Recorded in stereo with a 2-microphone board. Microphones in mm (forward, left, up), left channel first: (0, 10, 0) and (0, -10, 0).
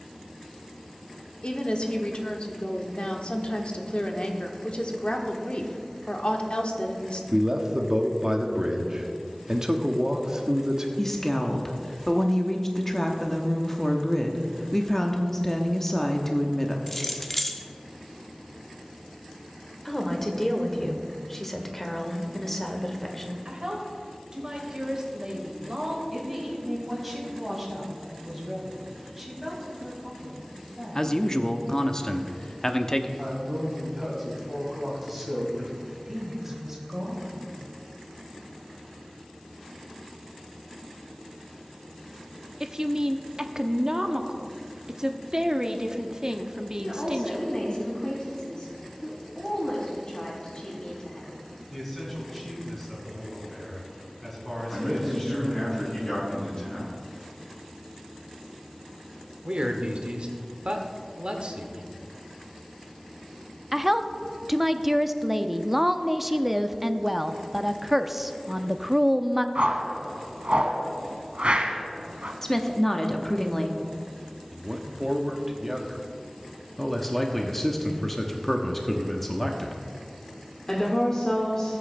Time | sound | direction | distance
1.4 | a woman speaking | 55° left (ahead or behind) | 1.4 m
7.3 | a man speaking | 30° right (ahead or behind) | 1.1 m
11.0 | a woman speaking | 15° left (ahead or behind) | 0.9 m
16.9 | keys jangling | 10° left (ahead or behind) | 0.8 m
19.9 | a woman speaking | 15° left (ahead or behind) | 1.6 m
23.4 | a woman speaking | 40° right (ahead or behind) | 3 m
26.1 | a woman speaking | 5° right (ahead or behind) | 4 m
30.9 | a man speaking | 25° left (ahead or behind) | 0.8 m
33.2 | a man speaking | 5° right (ahead or behind) | 4 m
35.8 | a woman speaking | 15° right (ahead or behind) | 3.5 m
42.6 | a woman speaking | 35° right (ahead or behind) | 0.8 m
46.8 | a woman speaking | 40° left (ahead or behind) | 5 m
51.7 | a man speaking | 5° left (ahead or behind) | 4.5 m
54.7 | a man speaking | 40° left (ahead or behind) | 5 m
59.4 | a man speaking | 60° right (ahead or behind) | 1.5 m
63.7 | a woman speaking | 15° right (ahead or behind) | 0.5 m
69.5 | a whoosh | 65° right (ahead or behind) | 1.2 m
72.4 | a woman speaking | 15° left (ahead or behind) | 1.0 m
74.5 | a man speaking | 15° right (ahead or behind) | 1.1 m
76.8 | a man speaking | 5° left (ahead or behind) | 1.0 m
80.7 | a woman speaking | 35° left (ahead or behind) | 1.5 m